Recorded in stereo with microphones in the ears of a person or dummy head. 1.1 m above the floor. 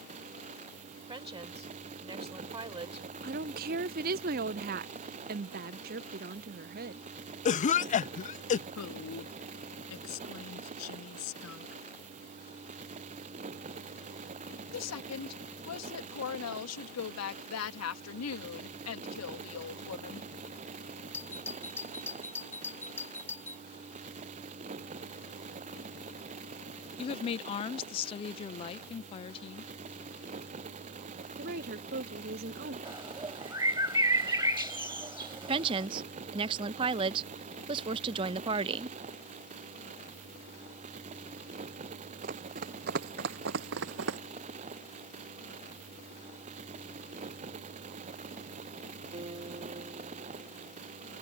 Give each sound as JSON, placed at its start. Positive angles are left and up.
{"t": 1.1, "sound": "a woman speaking", "side_deg": -25}
{"t": 3.2, "sound": "a woman speaking", "side_deg": -40}
{"t": 7.5, "sound": "a cough", "side_deg": 40}
{"t": 8.8, "sound": "a woman speaking", "side_deg": 80}
{"t": 14.7, "sound": "a woman speaking", "side_deg": 80}
{"t": 21.1, "sound": "a doorbell", "side_deg": 15}
{"t": 27.0, "sound": "a woman speaking", "side_deg": 30}
{"t": 31.4, "sound": "a woman speaking", "side_deg": -45}
{"t": 32.9, "sound": "a bird", "side_deg": -20}
{"t": 35.5, "sound": "a woman speaking", "side_deg": -25}
{"t": 42.2, "sound": "running footsteps", "side_deg": -45}
{"t": 49.1, "sound": "a guitar", "side_deg": -30}